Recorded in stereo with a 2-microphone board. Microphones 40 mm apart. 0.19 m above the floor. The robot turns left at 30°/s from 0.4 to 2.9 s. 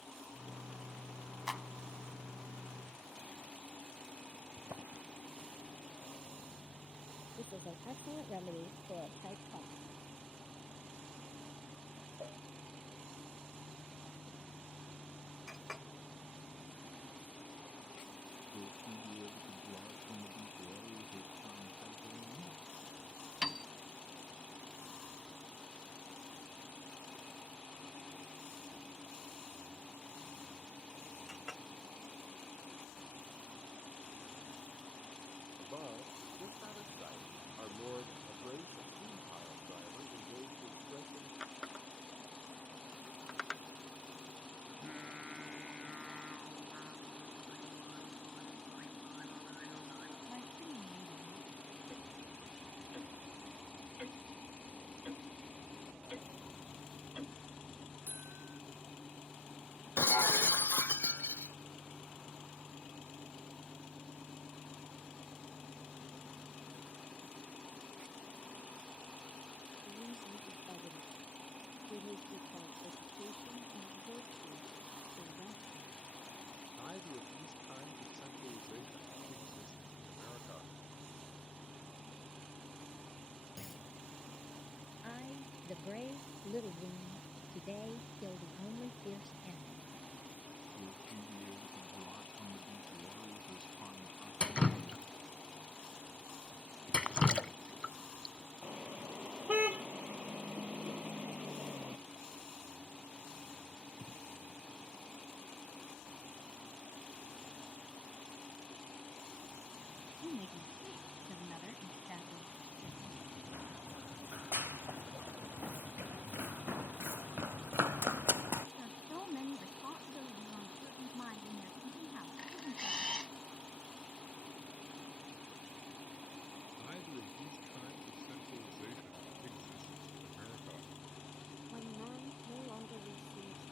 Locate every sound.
1.5 s a clap: 5° right (ahead or behind)
4.6 s a drawer: 80° right
7.4 s a woman speaking: 60° right (ahead or behind)
12.2 s a cowbell: 85° right
15.5 s a clink: 5° right (ahead or behind)
18.5 s a man speaking: 40° right (ahead or behind)
23.4 s a piano: 5° left (ahead or behind)
31.3 s a clink: 5° left (ahead or behind)
35.6 s a man speaking: 80° right
41.4 s a running tap: 15° left (ahead or behind)
44.7 s singing: 25° right (ahead or behind)
50.3 s a woman speaking: centre (ahead or behind)
51.9 s ticking: 40° right (ahead or behind)
58.1 s a buzzer: 80° right
60.0 s breaking glass: 80° left
69.8 s a woman speaking: centre (ahead or behind)
76.8 s a man speaking: 20° right (ahead or behind)
83.6 s a clunk: 5° left (ahead or behind)
85.0 s a woman speaking: 20° left (ahead or behind)
90.8 s a man speaking: 25° left (ahead or behind)
94.4 s dripping: 30° left (ahead or behind)
98.6 s a car horn: 40° right (ahead or behind)
103.9 s breathing: 60° right (ahead or behind)
110.2 s a woman speaking: 30° right (ahead or behind)
112.8 s running footsteps: 55° right (ahead or behind); by 118.7 s 70° right (ahead or behind)
118.8 s a woman speaking: 20° right (ahead or behind)
122.4 s a camera shutter: 25° left (ahead or behind)
126.8 s a man speaking: 25° right (ahead or behind)
131.7 s a woman speaking: 5° right (ahead or behind)